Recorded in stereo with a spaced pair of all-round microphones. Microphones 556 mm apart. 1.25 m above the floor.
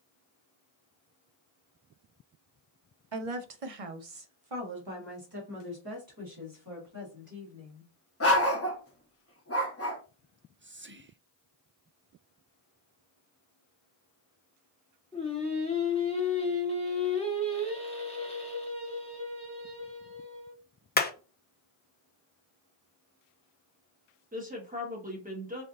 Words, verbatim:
I left the house, followed by my stepmother's best wishes for a pleasant evening. See. This had probably been done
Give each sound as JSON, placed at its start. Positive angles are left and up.
{"t": 3.1, "sound": "a woman speaking", "side_deg": -55, "distance_m": 0.7}
{"t": 8.2, "sound": "a dog barking", "side_deg": 25, "distance_m": 0.7}
{"t": 10.2, "sound": "whispering", "side_deg": -20, "distance_m": 0.5}
{"t": 15.1, "sound": "singing", "side_deg": 10, "distance_m": 0.9}
{"t": 21.0, "sound": "hammering", "side_deg": 20, "distance_m": 0.6}
{"t": 24.3, "sound": "a woman speaking", "side_deg": -15, "distance_m": 1.3}